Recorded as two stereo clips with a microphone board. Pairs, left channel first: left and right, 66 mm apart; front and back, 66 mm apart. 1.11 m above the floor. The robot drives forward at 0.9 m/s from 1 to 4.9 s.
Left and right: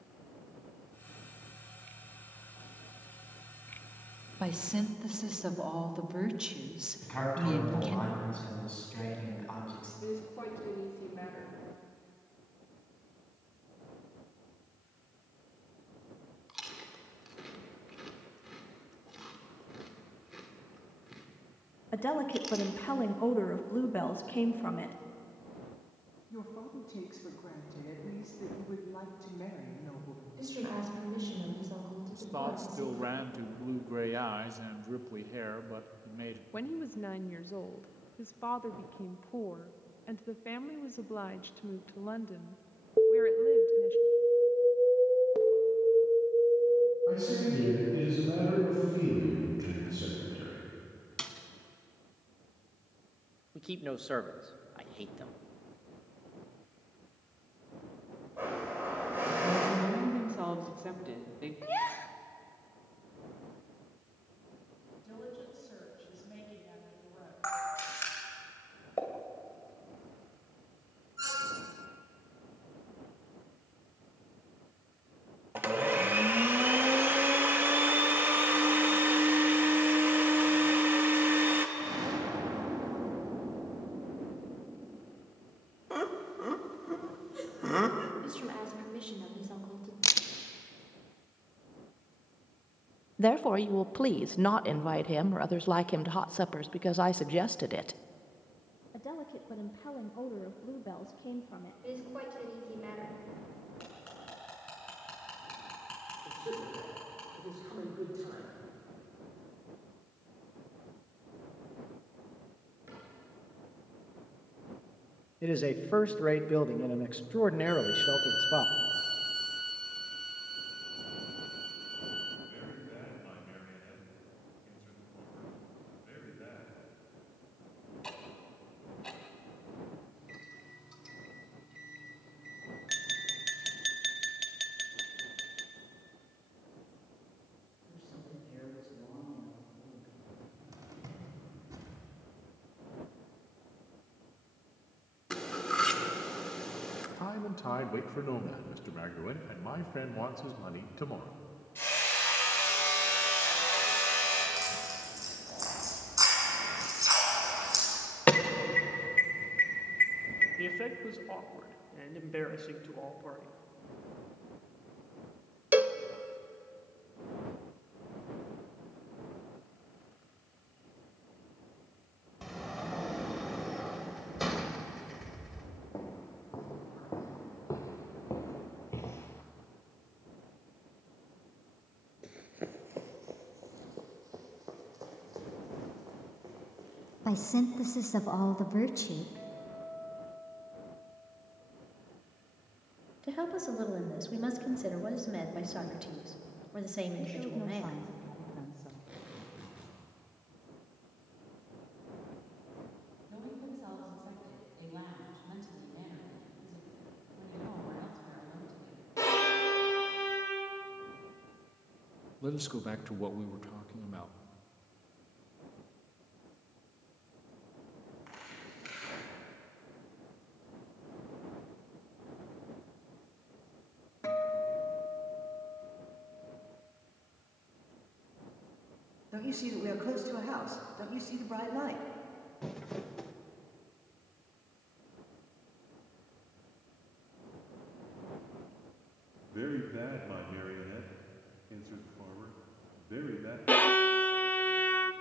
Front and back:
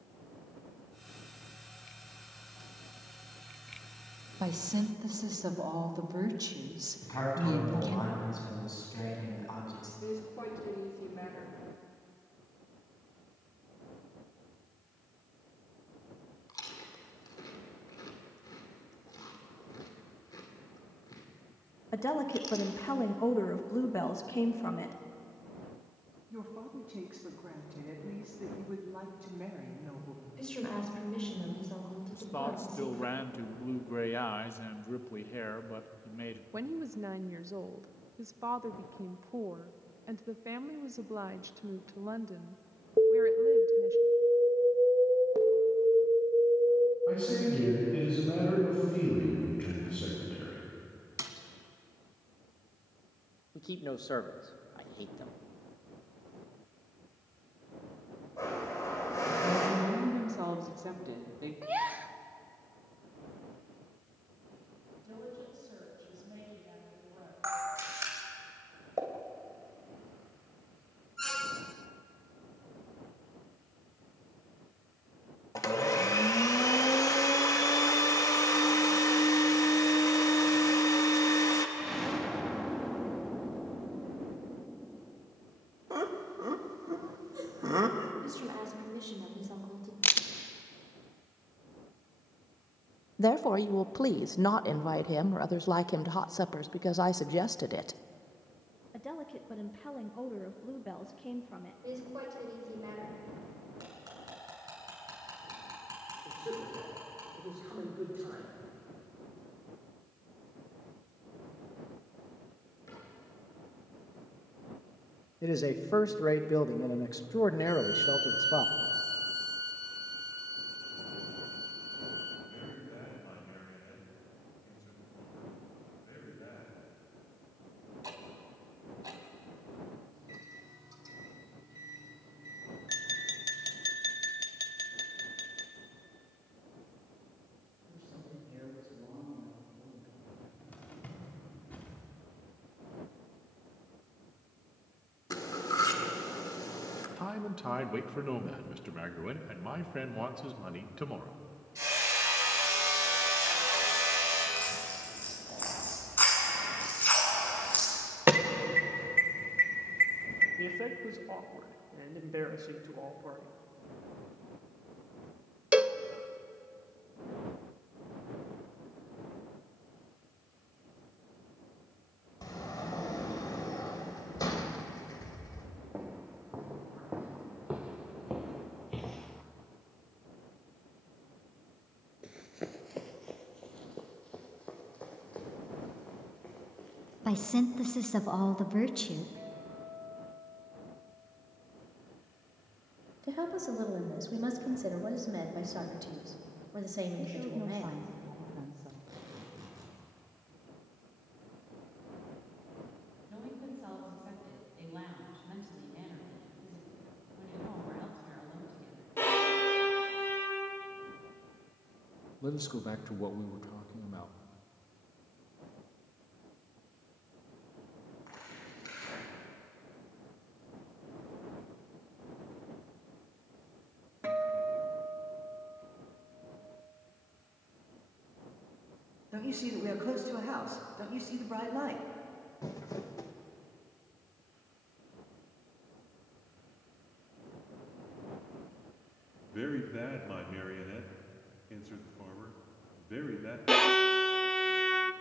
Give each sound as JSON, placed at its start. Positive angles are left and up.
{"t": 4.4, "sound": "a woman speaking", "azimuth_deg": -165, "distance_m": 1.1}
{"t": 7.0, "sound": "a man speaking", "azimuth_deg": 15, "distance_m": 9.0}
{"t": 10.0, "sound": "a woman speaking", "azimuth_deg": 30, "distance_m": 3.5}
{"t": 16.5, "sound": "chewing", "azimuth_deg": -5, "distance_m": 2.5}
{"t": 21.9, "sound": "a woman speaking", "azimuth_deg": 30, "distance_m": 1.6}
{"t": 26.3, "sound": "a woman speaking", "azimuth_deg": 120, "distance_m": 2.0}
{"t": 30.4, "sound": "a woman speaking", "azimuth_deg": -80, "distance_m": 4.0}
{"t": 32.1, "sound": "a man speaking", "azimuth_deg": -55, "distance_m": 0.9}
{"t": 36.5, "sound": "a woman speaking", "azimuth_deg": 145, "distance_m": 0.7}
{"t": 43.0, "sound": "an alarm", "azimuth_deg": -170, "distance_m": 1.8}
{"t": 47.1, "sound": "a man speaking", "azimuth_deg": -65, "distance_m": 6.5}
{"t": 51.2, "sound": "a snare drum", "azimuth_deg": 165, "distance_m": 1.6}
{"t": 53.5, "sound": "a man speaking", "azimuth_deg": -10, "distance_m": 0.9}
{"t": 58.4, "sound": "a blender", "azimuth_deg": -35, "distance_m": 5.0}
{"t": 59.8, "sound": "a woman speaking", "azimuth_deg": -160, "distance_m": 1.8}
{"t": 61.6, "sound": "a gasp", "azimuth_deg": 130, "distance_m": 0.7}
{"t": 65.0, "sound": "a woman speaking", "azimuth_deg": 180, "distance_m": 6.5}
{"t": 67.4, "sound": "a camera shutter", "azimuth_deg": 140, "distance_m": 6.0}
{"t": 69.0, "sound": "a pop", "azimuth_deg": 150, "distance_m": 2.5}
{"t": 71.2, "sound": "a squeak", "azimuth_deg": -85, "distance_m": 0.7}
{"t": 75.5, "sound": "a blender", "azimuth_deg": -30, "distance_m": 1.3}
{"t": 81.8, "sound": "an explosion", "azimuth_deg": -85, "distance_m": 2.5}
{"t": 85.9, "sound": "laughter", "azimuth_deg": 180, "distance_m": 1.8}
{"t": 88.2, "sound": "a woman speaking", "azimuth_deg": -165, "distance_m": 3.0}
{"t": 90.0, "sound": "a crack", "azimuth_deg": 50, "distance_m": 0.8}
{"t": 93.2, "sound": "a woman speaking", "azimuth_deg": 15, "distance_m": 0.5}
{"t": 98.9, "sound": "a woman speaking", "azimuth_deg": 80, "distance_m": 0.8}
{"t": 101.8, "sound": "a woman speaking", "azimuth_deg": -160, "distance_m": 4.5}
{"t": 103.8, "sound": "cutlery clinking", "azimuth_deg": 165, "distance_m": 7.0}
{"t": 106.2, "sound": "a man speaking", "azimuth_deg": -125, "distance_m": 4.0}
{"t": 112.9, "sound": "a cupboard door", "azimuth_deg": -40, "distance_m": 9.0}
{"t": 115.4, "sound": "a man speaking", "azimuth_deg": 20, "distance_m": 1.1}
{"t": 117.7, "sound": "a violin", "azimuth_deg": 175, "distance_m": 1.8}
{"t": 122.5, "sound": "a man speaking", "azimuth_deg": 15, "distance_m": 6.0}
{"t": 128.0, "sound": "ticking", "azimuth_deg": 170, "distance_m": 2.5}
{"t": 130.1, "sound": "a microwave", "azimuth_deg": -170, "distance_m": 2.5}
{"t": 132.9, "sound": "tapping", "azimuth_deg": -5, "distance_m": 1.2}
{"t": 137.9, "sound": "a man speaking", "azimuth_deg": 180, "distance_m": 7.5}
{"t": 140.3, "sound": "a cupboard door", "azimuth_deg": -65, "distance_m": 2.5}
{"t": 145.3, "sound": "cutlery clinking", "azimuth_deg": 10, "distance_m": 1.8}
{"t": 147.2, "sound": "a man speaking", "azimuth_deg": 105, "distance_m": 1.4}
{"t": 151.8, "sound": "hammering", "azimuth_deg": 145, "distance_m": 4.5}
{"t": 154.6, "sound": "tearing paper", "azimuth_deg": -60, "distance_m": 8.0}
{"t": 158.3, "sound": "an alarm", "azimuth_deg": 145, "distance_m": 1.8}
{"t": 160.6, "sound": "a man speaking", "azimuth_deg": 170, "distance_m": 1.7}
{"t": 165.7, "sound": "a cowbell", "azimuth_deg": -125, "distance_m": 1.0}
{"t": 172.4, "sound": "a sliding door", "azimuth_deg": -5, "distance_m": 2.5}
{"t": 175.9, "sound": "footsteps", "azimuth_deg": 125, "distance_m": 3.0}
{"t": 182.2, "sound": "running footsteps", "azimuth_deg": -145, "distance_m": 1.1}
{"t": 187.2, "sound": "a woman speaking", "azimuth_deg": 75, "distance_m": 0.9}
{"t": 189.3, "sound": "a guitar", "azimuth_deg": -165, "distance_m": 3.5}
{"t": 193.2, "sound": "a woman speaking", "azimuth_deg": -170, "distance_m": 2.0}
{"t": 197.2, "sound": "a woman speaking", "azimuth_deg": 170, "distance_m": 1.2}
{"t": 198.9, "sound": "tape being pulled", "azimuth_deg": -160, "distance_m": 5.0}
{"t": 203.3, "sound": "a woman speaking", "azimuth_deg": -115, "distance_m": 6.5}
{"t": 209.2, "sound": "a violin", "azimuth_deg": 50, "distance_m": 4.0}
{"t": 212.4, "sound": "a man speaking", "azimuth_deg": -5, "distance_m": 1.2}
{"t": 218.3, "sound": "tearing paper", "azimuth_deg": -5, "distance_m": 10.0}
{"t": 224.2, "sound": "a guitar", "azimuth_deg": 130, "distance_m": 1.7}
{"t": 229.3, "sound": "a man speaking", "azimuth_deg": -135, "distance_m": 2.5}
{"t": 232.6, "sound": "crumpling", "azimuth_deg": 5, "distance_m": 1.3}
{"t": 239.5, "sound": "a man speaking", "azimuth_deg": -95, "distance_m": 1.6}
{"t": 243.7, "sound": "a violin", "azimuth_deg": 70, "distance_m": 0.6}